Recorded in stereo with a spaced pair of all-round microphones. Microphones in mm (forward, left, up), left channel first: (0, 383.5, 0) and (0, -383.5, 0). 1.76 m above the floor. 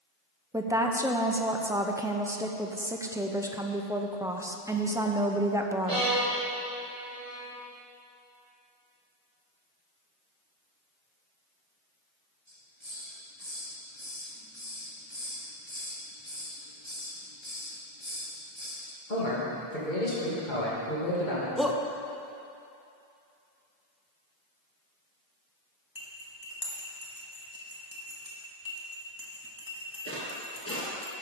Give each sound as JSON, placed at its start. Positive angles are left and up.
{"t": 0.5, "sound": "a woman speaking", "side_deg": -5, "distance_m": 0.5}
{"t": 5.9, "sound": "a violin", "side_deg": -25, "distance_m": 2.5}
{"t": 12.5, "sound": "a hiss", "side_deg": 15, "distance_m": 1.7}
{"t": 19.1, "sound": "a man speaking", "side_deg": 80, "distance_m": 2.5}
{"t": 21.6, "sound": "a shout", "side_deg": 0, "distance_m": 0.6}
{"t": 25.9, "sound": "cutlery clinking", "side_deg": 25, "distance_m": 1.5}
{"t": 30.1, "sound": "footsteps", "side_deg": 20, "distance_m": 1.8}